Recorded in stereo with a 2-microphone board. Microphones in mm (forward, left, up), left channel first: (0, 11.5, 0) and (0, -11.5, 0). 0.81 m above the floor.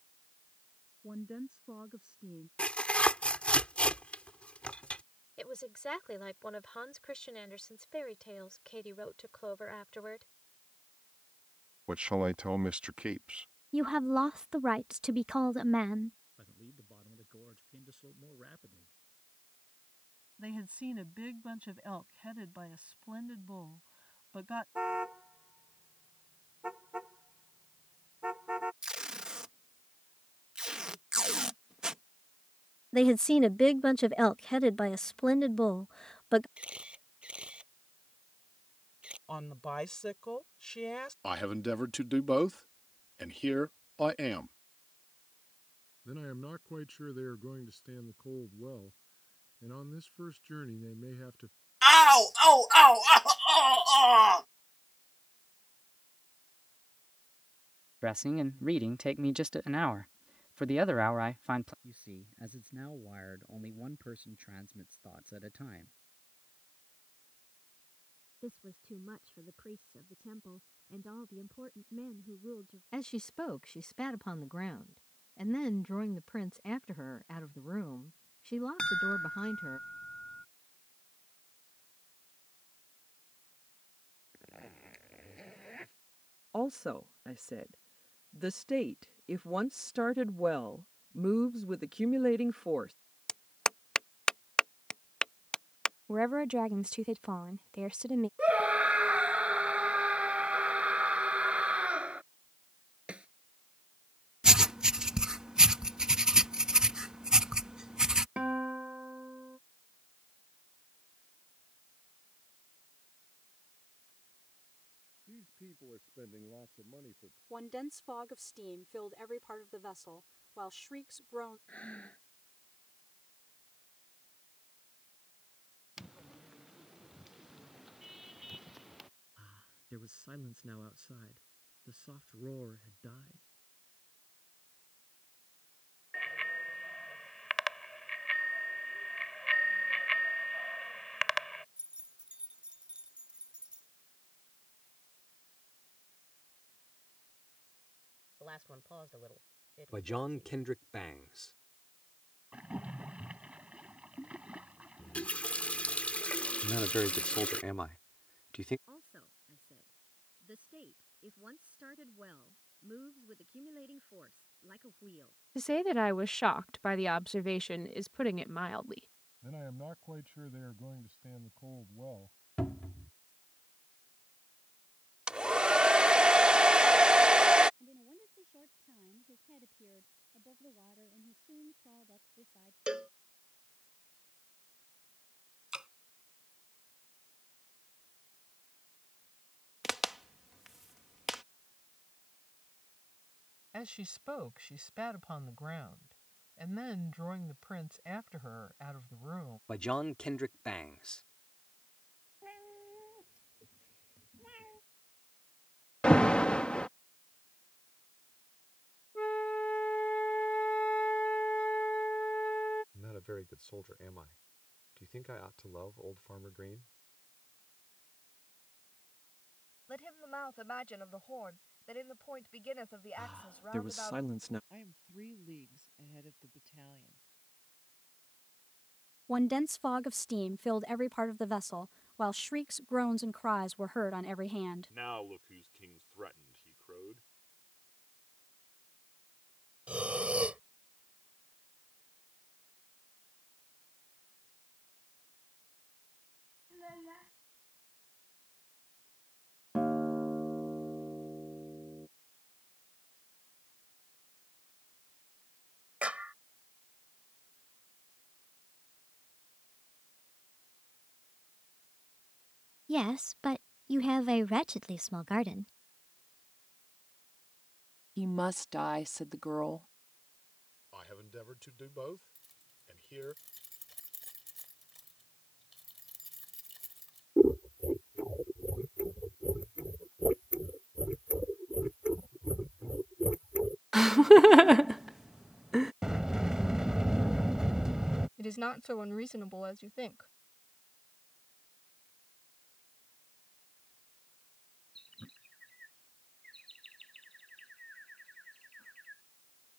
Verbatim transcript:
One dense fog of steam. It was exactly like one of Hans Christian Andersen's fairy tales, Katie wrote to Clover afterward. What shall I tell Mister Capes? You have lost the right to be called a man. I can lead the bottom of the gorge begin to slope more rapidly. They had seen a big bunch of elk headed by a splendid bull, but got... They had seen a big bunch of elk headed by a splendid bull, but... On the bicycle, she asked. I have endeavored to do both, and here I am. Then I am not quite sure they are going to stand the cold well, and on this first journey they may have to... Ow! Ow! Ow! Ow! Ow! Ow! Dressing and reading take me just an hour. For the other hour, I find... Pl you see, as it's now wired, only one person transmits thoughts at a time. This was too much for the priests of the temple and all the important men who ruled. As she spoke, she spat upon the ground, and then, drawing the prince after her out of the room, she locked the door behind her. Also, I said, the state, if once started well, moves with accumulating force. Wherever a dragon's tooth had fallen, there stood a man. These people are spending lots of money for... One dense fog of steam filled every part of the vessel, while shrieks, groans... There was silence now outside. The soft roar had died. The last one paused a little. It... By John Kendrick Bangs. I'm not a very good soldier, am I? Do you think... Also, I said, the state, if once started well, moves with accumulating force, like a wheel. To say that I was shocked by the observation is putting it mildly. Then I am not quite sure they are going to stand the cold well. And in a wonderfully short time, his head appeared above the water, and he soon crawled up beside me. As she spoke, she spat upon the ground, and then, drawing the prince after her out of the room... By John Kendrick Bangs. I'm not a very good soldier, am I? Do you think I ought to love old Farmer Green? Let him the mouth imagine of the horn, that in the point beginneth of the axis round There was about... silence now. I am three leagues ahead of the battalion. One dense fog of steam filled every part of the vessel, while shrieks, groans, and cries were heard on every hand. Now look whose king's threatened, he crowed. Yes, but you have a wretchedly small garden. He must die, said the girl. I have endeavored to do both, and here... It is not so unreasonable as you think.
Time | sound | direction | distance
1.0 | a woman speaking | 40° right (ahead or behind) | ?
2.6 | tearing paper | 65° left (ahead or behind) | ?
5.4 | a woman speaking | 35° left (ahead or behind) | ?
11.9 | a man speaking | 50° right (ahead or behind) | ?
13.7 | a woman speaking | 30° right (ahead or behind) | ?
16.4 | a man speaking | 25° right (ahead or behind) | ?
20.4 | a woman speaking | 75° right (ahead or behind) | ?
24.8 | a car horn | 55° right (ahead or behind) | ?
28.8 | tape being pulled | 30° right (ahead or behind) | ?
32.9 | a woman speaking | 30° left (ahead or behind) | ?
36.6 | a camera shutter | 55° right (ahead or behind) | ?
39.3 | a woman speaking | 25° left (ahead or behind) | ?
41.2 | a man speaking | 5° left (ahead or behind) | ?
46.0 | a man speaking | centre (ahead or behind) | ?
51.8 | a shout | 5° left (ahead or behind) | ?
58.0 | a man speaking | 35° right (ahead or behind) | ?
61.8 | a man speaking | 85° right | ?
68.4 | a woman speaking | 75° right (ahead or behind) | ?
72.9 | a woman speaking | 40° left (ahead or behind) | ?
78.8 | a chime | 40° left (ahead or behind) | ?
84.3 | a zipper | 20° left (ahead or behind) | ?
86.5 | a woman speaking | 20° right (ahead or behind) | ?
93.3 | a clap | 45° left (ahead or behind) | ?
96.1 | a woman speaking | 40° right (ahead or behind) | ?
98.4 | a scream | 60° right (ahead or behind) | ?
103.1 | a snare drum | 65° right (ahead or behind) | ?
104.4 | writing | 30° right (ahead or behind) | ?
108.4 | a guitar | 65° right (ahead or behind) | ?
115.3 | a man speaking | 40° right (ahead or behind) | ?
117.5 | a woman speaking | 5° left (ahead or behind) | ?
121.7 | breathing | 75° left (ahead or behind) | ?
126.0 | footsteps | 20° right (ahead or behind) | ?
129.4 | a man speaking | 45° right (ahead or behind) | ?
136.1 | a bicycle bell | 15° left (ahead or behind) | ?
141.8 | keys jangling | 45° right (ahead or behind) | ?
148.4 | a woman speaking | 55° right (ahead or behind) | ?
149.9 | a man speaking | 15° left (ahead or behind) | ?
152.5 | a splash | 65° right (ahead or behind) | ?
155.0 | a running tap | 75° left (ahead or behind) | ?
156.6 | a man speaking | 55° left (ahead or behind) | ?
158.9 | a woman speaking | 85° right | ?
165.6 | a woman speaking | 25° left (ahead or behind) | ?
169.4 | a man speaking | 80° right | ?
172.6 | a cupboard door | 50° left (ahead or behind) | ?
175.3 | a hair dryer | 50° right (ahead or behind) | ?
177.8 | a woman speaking | 35° right (ahead or behind) | ?
182.9 | a cowbell | 45° right (ahead or behind) | ?
185.7 | dripping | 35° right (ahead or behind) | ?
189.8 | a crack | 10° right (ahead or behind) | ?
193.7 | a woman speaking | 50° right (ahead or behind) | ?
199.7 | a man speaking | 45° left (ahead or behind) | ?
202.4 | a cat meowing | 70° right (ahead or behind) | ?
206.0 | an alarm | 55° left (ahead or behind) | ?
209.2 | a flute | 75° left (ahead or behind) | ?
212.9 | a man speaking | 45° left (ahead or behind) | ?
219.9 | a woman speaking | 85° left | ?
223.2 | a man speaking | 5° right (ahead or behind) | ?
224.7 | a woman speaking | 45° right (ahead or behind) | ?
229.3 | a woman speaking | 10° left (ahead or behind) | ?
234.9 | a man speaking | 25° right (ahead or behind) | ?
239.9 | breathing | 70° right (ahead or behind) | ?
246.7 | a child speaking | 75° right (ahead or behind) | ?
249.8 | a guitar | 25° right (ahead or behind) | ?
256.0 | a clap | 75° right (ahead or behind) | ?
262.9 | a woman speaking | 30° right (ahead or behind) | ?
268.2 | a woman speaking | centre (ahead or behind) | ?
270.9 | a man speaking | 5° left (ahead or behind) | ?
272.4 | keys jangling | 10° right (ahead or behind) | ?
277.4 | scissors | 60° right (ahead or behind) | ?
283.9 | laughter | 10° right (ahead or behind) | ?
286.0 | a sliding door | 25° right (ahead or behind) | ?
288.4 | a woman speaking | 30° left (ahead or behind) | ?
294.9 | a bird | 30° left (ahead or behind) | ?